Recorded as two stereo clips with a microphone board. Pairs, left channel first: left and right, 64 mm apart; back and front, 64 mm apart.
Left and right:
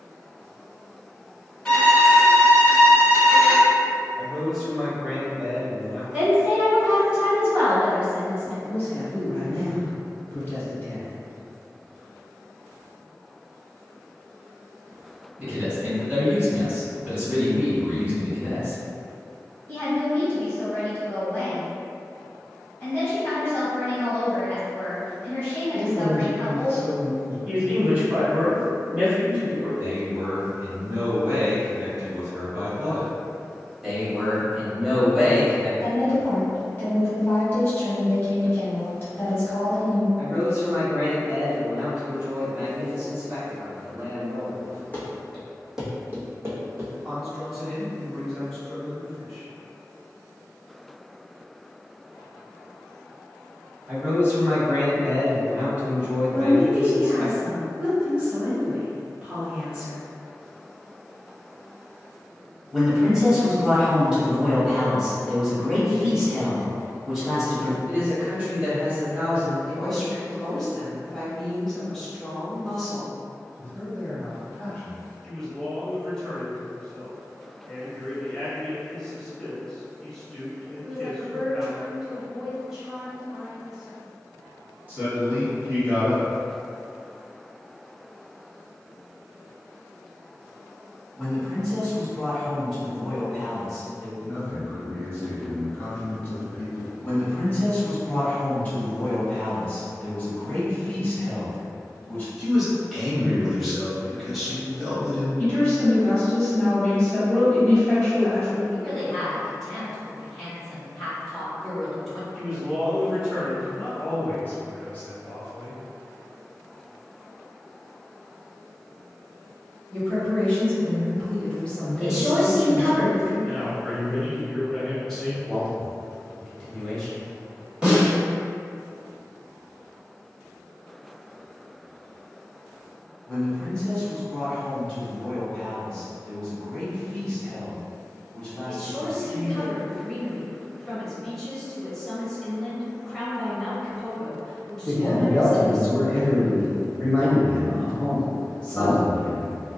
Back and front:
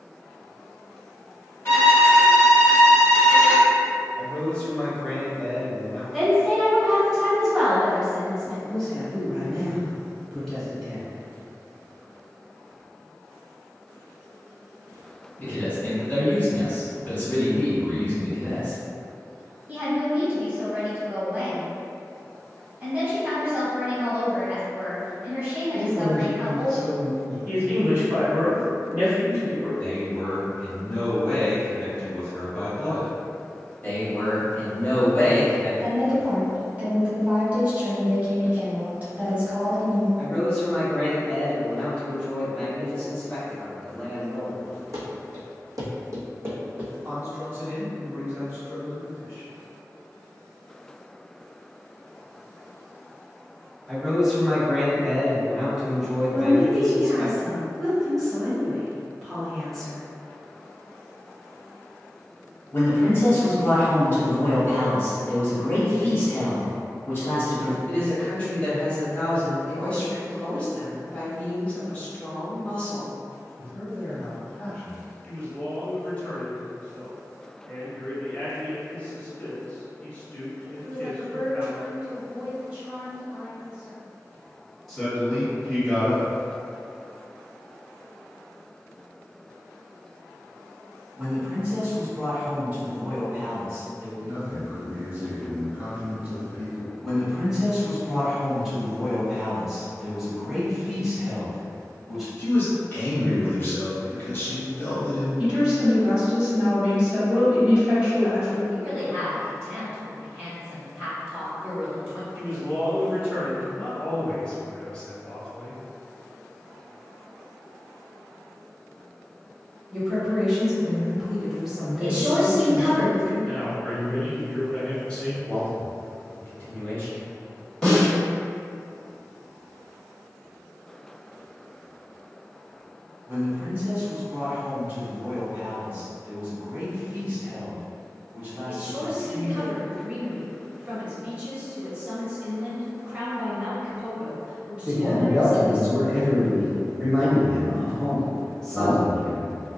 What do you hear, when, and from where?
1.6 s a violin: 155° left, 1.4 m
4.2 s a man speaking: straight behind, 0.9 m
6.1 s a woman speaking: 65° right, 0.9 m
8.6 s a man speaking: 100° left, 1.4 m
15.4 s a man speaking: 135° right, 1.8 m
19.7 s a woman speaking: 40° left, 1.5 m
25.7 s a man speaking: 105° right, 1.6 m
27.4 s a man speaking: 35° right, 1.7 m
29.8 s a man speaking: 120° right, 1.4 m
33.8 s a man speaking: 165° right, 1.0 m
35.8 s a woman speaking: 60° left, 1.3 m
40.2 s a man speaking: 130° right, 1.1 m
44.9 s running footsteps: 30° left, 0.9 m; by 46.9 s 65° right, 0.9 m
47.0 s a man speaking: straight ahead, 1.7 m
53.9 s a man speaking: 70° right, 1.7 m
56.3 s a woman speaking: 100° right, 1.0 m
62.7 s a man speaking: 170° right, 1.2 m
67.9 s a woman speaking: 130° right, 1.1 m
69.7 s a woman speaking: 165° left, 0.9 m
73.6 s a man speaking: 150° left, 1.3 m
75.2 s a man speaking: 155° left, 0.9 m
80.8 s a woman speaking: 15° right, 1.0 m
84.9 s a man speaking: 85° right, 1.4 m
91.2 s a man speaking: 15° right, 1.0 m
94.2 s a man speaking: 30° left, 1.6 m
97.0 s a man speaking: 80° left, 1.2 m
102.4 s a man speaking: 175° right, 1.2 m
105.4 s a woman speaking: 25° left, 1.7 m
108.7 s a woman speaking: 5° left, 1.2 m
112.3 s a man speaking: 35° right, 1.9 m
113.8 s a man speaking: 115° left, 1.0 m
119.9 s a woman speaking: 70° left, 0.9 m
122.0 s a woman speaking: 10° right, 1.6 m
123.4 s a man speaking: 165° left, 1.1 m
125.5 s a man speaking: 165° left, 1.0 m
127.8 s a snare drum: 120° right, 1.4 m
133.3 s a man speaking: 25° left, 1.2 m
138.7 s a woman speaking: 20° left, 0.9 m
144.8 s a man speaking: 120° left, 1.3 m
148.7 s a man speaking: 110° right, 0.9 m